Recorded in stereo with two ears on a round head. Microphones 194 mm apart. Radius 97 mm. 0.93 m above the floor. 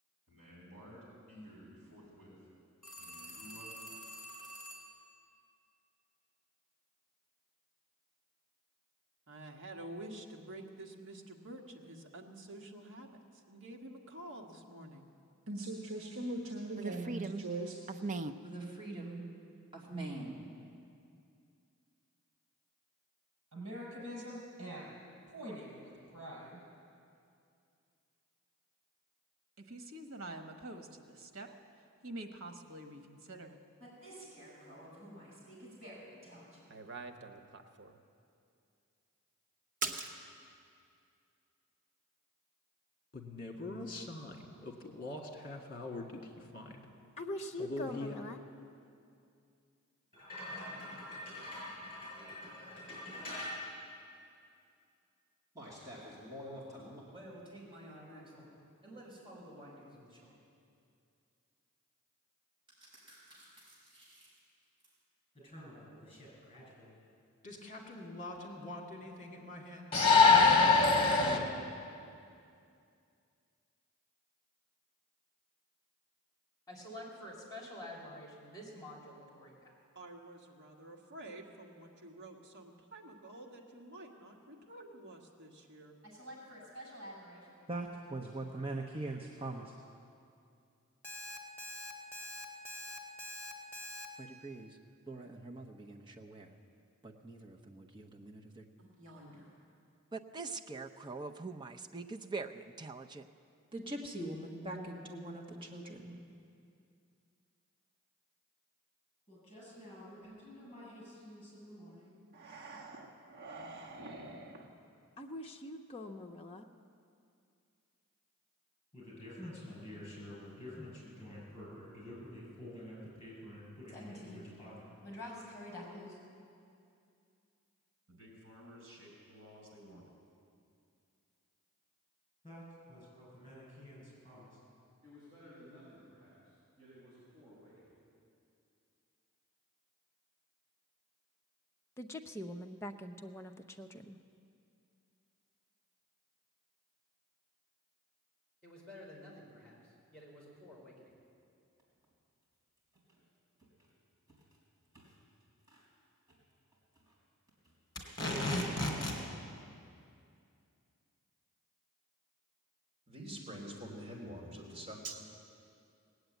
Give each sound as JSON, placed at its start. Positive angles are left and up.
{"t": 0.3, "sound": "a man speaking", "side_deg": -35, "distance_m": 8.0}
{"t": 2.8, "sound": "a phone ringing", "side_deg": 5, "distance_m": 3.5}
{"t": 9.3, "sound": "a woman speaking", "side_deg": -60, "distance_m": 1.5}
{"t": 15.5, "sound": "a woman speaking", "side_deg": -65, "distance_m": 1.2}
{"t": 16.8, "sound": "a woman speaking", "side_deg": -35, "distance_m": 0.5}
{"t": 18.4, "sound": "a woman speaking", "side_deg": -25, "distance_m": 3.0}
{"t": 23.5, "sound": "a woman speaking", "side_deg": -70, "distance_m": 6.5}
{"t": 29.6, "sound": "a woman speaking", "side_deg": -65, "distance_m": 1.3}
{"t": 33.8, "sound": "a woman speaking", "side_deg": -30, "distance_m": 7.5}
{"t": 36.7, "sound": "a man speaking", "side_deg": -55, "distance_m": 1.0}
{"t": 39.8, "sound": "a splash", "side_deg": -40, "distance_m": 1.1}
{"t": 43.1, "sound": "a man speaking", "side_deg": 40, "distance_m": 1.8}
{"t": 47.2, "sound": "a woman speaking", "side_deg": 30, "distance_m": 0.8}
{"t": 50.1, "sound": "a rattle", "side_deg": 25, "distance_m": 7.0}
{"t": 55.5, "sound": "a man speaking", "side_deg": -15, "distance_m": 2.5}
{"t": 57.1, "sound": "a man speaking", "side_deg": -25, "distance_m": 5.0}
{"t": 62.7, "sound": "a crack", "side_deg": -25, "distance_m": 6.5}
{"t": 65.3, "sound": "a man speaking", "side_deg": 25, "distance_m": 7.0}
{"t": 67.4, "sound": "a woman speaking", "side_deg": 35, "distance_m": 2.0}
{"t": 69.9, "sound": "a shout", "side_deg": 25, "distance_m": 2.5}
{"t": 76.7, "sound": "a woman speaking", "side_deg": 20, "distance_m": 3.0}
{"t": 80.0, "sound": "a woman speaking", "side_deg": -50, "distance_m": 1.8}
{"t": 86.0, "sound": "a woman speaking", "side_deg": -55, "distance_m": 6.5}
{"t": 87.7, "sound": "a man speaking", "side_deg": -25, "distance_m": 0.8}
{"t": 91.0, "sound": "an alarm clock", "side_deg": 10, "distance_m": 1.5}
{"t": 94.2, "sound": "a man speaking", "side_deg": -20, "distance_m": 1.0}
{"t": 98.8, "sound": "a woman speaking", "side_deg": -60, "distance_m": 2.0}
{"t": 100.1, "sound": "a woman speaking", "side_deg": -20, "distance_m": 0.5}
{"t": 103.7, "sound": "a woman speaking", "side_deg": -25, "distance_m": 1.7}
{"t": 109.3, "sound": "a woman speaking", "side_deg": 25, "distance_m": 7.5}
{"t": 112.3, "sound": "breathing", "side_deg": -45, "distance_m": 1.6}
{"t": 115.2, "sound": "a woman speaking", "side_deg": 25, "distance_m": 0.6}
{"t": 118.9, "sound": "a man speaking", "side_deg": 25, "distance_m": 7.5}
{"t": 123.9, "sound": "a woman speaking", "side_deg": 15, "distance_m": 5.5}
{"t": 128.1, "sound": "a man speaking", "side_deg": -65, "distance_m": 5.0}
{"t": 132.4, "sound": "a man speaking", "side_deg": 25, "distance_m": 8.0}
{"t": 135.0, "sound": "a man speaking", "side_deg": -25, "distance_m": 6.0}
{"t": 142.0, "sound": "a woman speaking", "side_deg": 10, "distance_m": 0.6}
{"t": 148.6, "sound": "a man speaking", "side_deg": 5, "distance_m": 4.5}
{"t": 151.8, "sound": "a squeak", "side_deg": -15, "distance_m": 3.5}
{"t": 157.9, "sound": "tape being pulled", "side_deg": 20, "distance_m": 2.5}
{"t": 163.1, "sound": "a man speaking", "side_deg": -30, "distance_m": 3.5}
{"t": 165.1, "sound": "cutlery clinking", "side_deg": -75, "distance_m": 1.4}